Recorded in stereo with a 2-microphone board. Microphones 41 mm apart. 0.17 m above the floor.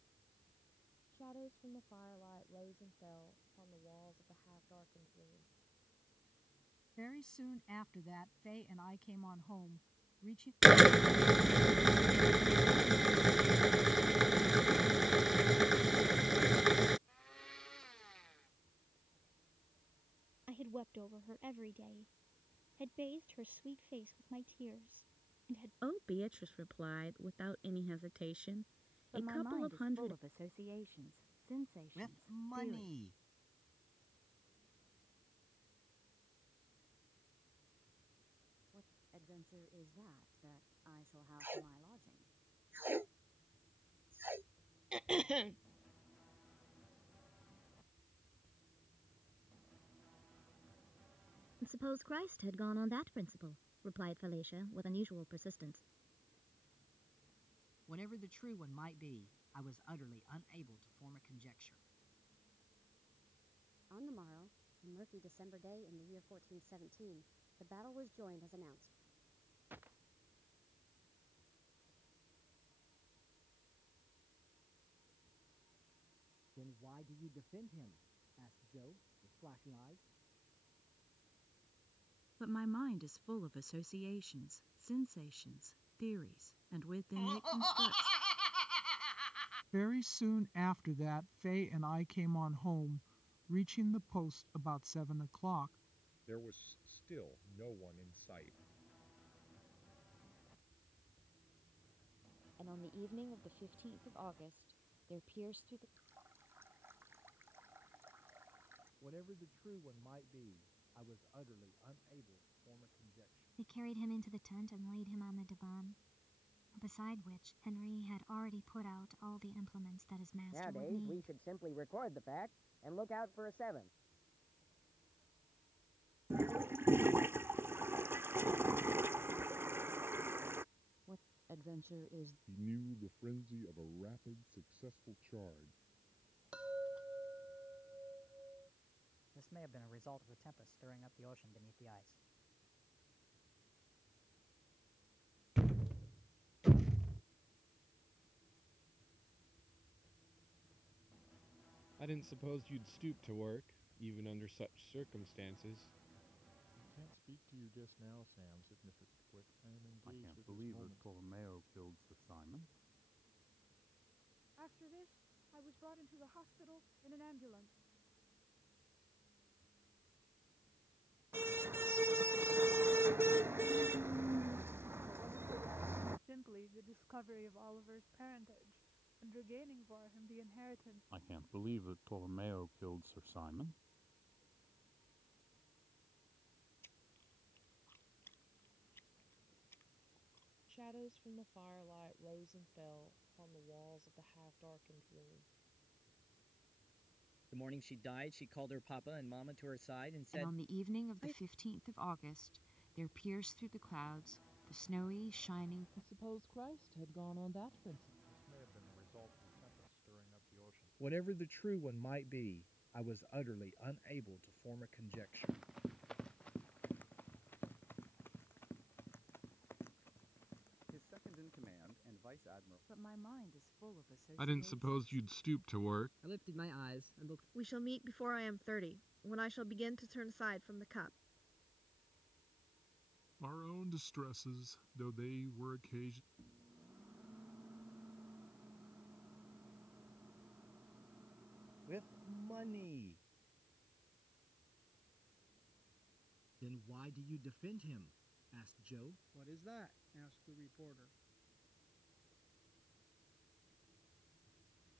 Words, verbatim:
Shadows from the firelight rose and fell upon the walls of the half-darkened room. Very soon after that, Faye and I came on home, reaching... I had wept over her every day, had bathed her sweet face with my tears, and had... Oh, Beatrice replied, without any hesitation. But a my couple mind of hundred... full of associations, sensations, with money. Theories. What adventure is that that I shall have for my lodging? Suppose Christ had gone on that principle, replied Felicia with unusual persistence. Whatever the true one might be, I was utterly unable to form a conjecture. On the morrow, a murky December day in the year fourteen seventeen, the battle was joined as announced. Then why do you defend him? Asked Joe, with flashing eyes. But my mind is full of associations, sensations, theories, and with them it constructs. Very soon after that, Faye and I came on home, reaching the post about seven o'clock. There was still no one in sight. And on the evening of the fifteenth of August, there pierced through the... Whatever the true one might be, I was utterly unable to form a conjecture. They carried him into the tent and laid him on the divan, beside which Henry had already put out all the implements that his master Nowadays, would need. We should simply record the fact and look out for a seventh. What adventure is... He knew the frenzy of a rapid, successful charge. This may have been a result of the tempest stirring up the ocean beneath the ice. I didn't suppose you'd stoop to work, even under such circumstances. I can't speak to you just now, Sam, said Missus Pickwick. I am engaged I can't believe this poor Mayo killed Sir Simon. After this, I was brought into the hospital in an ambulance. Simply the discovery of Oliver's parentage, and regaining for him the inheritance. I can't believe that Ptolemaio killed Sir Simon. Shadows from the firelight rose and fell upon the walls of the half-darkened room. The morning she died, she called her papa and mama to her side and said... And on the evening of the fifteenth of August, there pierced through the clouds the snowy, shining... I suppose Christ had gone on that principle. This may have been a result of the tempest stirring up the ocean. Whatever the true one might be, I was utterly unable to form a conjecture. His second-in-command and vice-admiral... But my mind is full of associations. I didn't suppose you'd stoop to work. I lifted my eyes and looked... We shall meet before I am thirty, when I shall begin to turn aside from the cup. Our own distresses, though they were occasioned... With money. Then why do you defend him? Asked Joe. What is that? Asked the reporter.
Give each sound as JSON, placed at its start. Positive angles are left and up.
{"t": 1.1, "sound": "a woman speaking", "side_deg": 70}
{"t": 7.0, "sound": "a woman speaking", "side_deg": 20}
{"t": 10.6, "sound": "a drill", "side_deg": -5}
{"t": 17.1, "sound": "a blender", "side_deg": 15}
{"t": 20.5, "sound": "a woman speaking", "side_deg": -45}
{"t": 25.8, "sound": "a woman speaking", "side_deg": -25}
{"t": 29.1, "sound": "a woman speaking", "side_deg": -65}
{"t": 31.9, "sound": "a man speaking", "side_deg": 15}
{"t": 38.7, "sound": "a woman speaking", "side_deg": -65}
{"t": 41.4, "sound": "tape being pulled", "side_deg": -60}
{"t": 44.9, "sound": "throat clearing", "side_deg": -20}
{"t": 51.6, "sound": "a woman speaking", "side_deg": -55}
{"t": 57.9, "sound": "a man speaking", "side_deg": 30}
{"t": 63.9, "sound": "a woman speaking", "side_deg": -70}
{"t": 69.7, "sound": "a gunshot", "side_deg": -55}
{"t": 76.6, "sound": "a man speaking", "side_deg": -25}
{"t": 82.4, "sound": "a woman speaking", "side_deg": 0}
{"t": 87.2, "sound": "laughter", "side_deg": 20}
{"t": 89.7, "sound": "a woman speaking", "side_deg": -15}
{"t": 96.3, "sound": "a man speaking", "side_deg": 45}
{"t": 102.6, "sound": "a woman speaking", "side_deg": -45}
{"t": 106.0, "sound": "a running tap", "side_deg": -70}
{"t": 109.0, "sound": "a man speaking", "side_deg": -35}
{"t": 113.6, "sound": "a woman speaking", "side_deg": 10}
{"t": 120.5, "sound": "a man speaking", "side_deg": 35}
{"t": 126.3, "sound": "a toilet flushing", "side_deg": -70}
{"t": 131.1, "sound": "a woman speaking", "side_deg": -75}
{"t": 132.5, "sound": "a man speaking", "side_deg": -35}
{"t": 136.5, "sound": "a chime", "side_deg": -25}
{"t": 139.3, "sound": "a man speaking", "side_deg": 25}
{"t": 145.6, "sound": "a thud", "side_deg": -10}
{"t": 152.0, "sound": "a man speaking", "side_deg": -5}
{"t": 156.8, "sound": "a man speaking", "side_deg": -70}
{"t": 160.1, "sound": "a man speaking", "side_deg": -65}
{"t": 164.6, "sound": "a woman speaking", "side_deg": -40}
{"t": 171.3, "sound": "a car horn", "side_deg": -75}
{"t": 176.3, "sound": "a woman speaking", "side_deg": -65}
{"t": 181.1, "sound": "a man speaking", "side_deg": -60}
{"t": 186.8, "sound": "chewing", "side_deg": 75}
{"t": 190.7, "sound": "a woman speaking", "side_deg": -15}
{"t": 197.5, "sound": "a man speaking", "side_deg": 10}
{"t": 200.3, "sound": "a woman speaking", "side_deg": 20}
{"t": 206.0, "sound": "a woman speaking", "side_deg": 30}
{"t": 208.3, "sound": "a man speaking", "side_deg": -40}
{"t": 211.0, "sound": "a man speaking", "side_deg": 60}
{"t": 215.1, "sound": "running footsteps", "side_deg": -35}
{"t": 220.9, "sound": "a man speaking", "side_deg": -70}
{"t": 222.9, "sound": "a woman speaking", "side_deg": 0}
{"t": 224.4, "sound": "a man speaking", "side_deg": 20}
{"t": 226.2, "sound": "a man speaking", "side_deg": -35}
{"t": 227.6, "sound": "a woman speaking", "side_deg": 5}
{"t": 233.4, "sound": "a man speaking", "side_deg": 0}
{"t": 236.3, "sound": "a microwave", "side_deg": -40}
{"t": 241.9, "sound": "a man speaking", "side_deg": -65}
{"t": 246.6, "sound": "a man speaking", "side_deg": -30}
{"t": 249.3, "sound": "a man speaking", "side_deg": -5}